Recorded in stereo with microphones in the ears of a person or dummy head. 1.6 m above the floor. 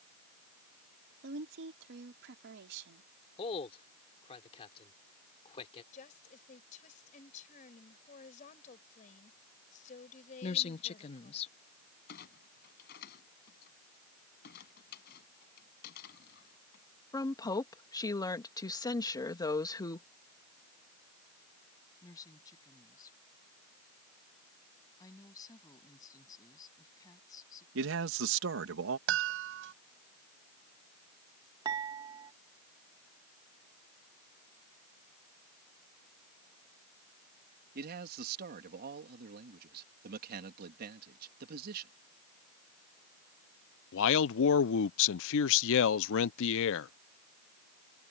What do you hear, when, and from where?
1.2 s a woman speaking: 55° right (ahead or behind)
3.4 s a man speaking: 30° left (ahead or behind)
5.9 s a woman speaking: 40° left (ahead or behind)
10.4 s a woman speaking: 30° left (ahead or behind)
12.1 s a clunk: 55° left (ahead or behind)
17.1 s a woman speaking: 25° left (ahead or behind)
22.0 s a woman speaking: 20° left (ahead or behind)
27.8 s a man speaking: 65° right (ahead or behind)
29.1 s a chime: 65° right (ahead or behind)
31.6 s dishes clattering: 20° right (ahead or behind)
37.8 s a man speaking: 60° right (ahead or behind)
43.9 s a man speaking: 70° left (ahead or behind)